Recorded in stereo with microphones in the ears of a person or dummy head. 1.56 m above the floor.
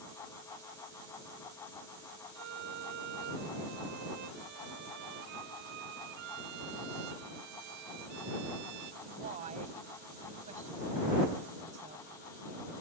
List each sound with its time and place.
2.4 s a violin: 70° right (ahead or behind)
9.0 s a woman speaking: 40° right (ahead or behind)